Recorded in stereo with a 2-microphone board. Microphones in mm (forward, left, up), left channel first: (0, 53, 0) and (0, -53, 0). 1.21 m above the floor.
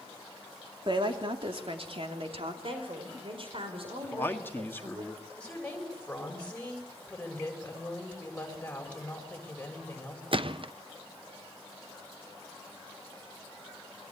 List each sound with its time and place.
0.8 s a woman speaking: 50° right (ahead or behind), 3 m; by 2.5 s 65° right (ahead or behind), 3.5 m
2.6 s a woman speaking: 60° right (ahead or behind), 5 m
4.0 s a man speaking: 20° left (ahead or behind), 1.8 m
5.4 s a woman speaking: 10° left (ahead or behind), 6.5 m
10.3 s a gunshot: 55° right (ahead or behind), 0.7 m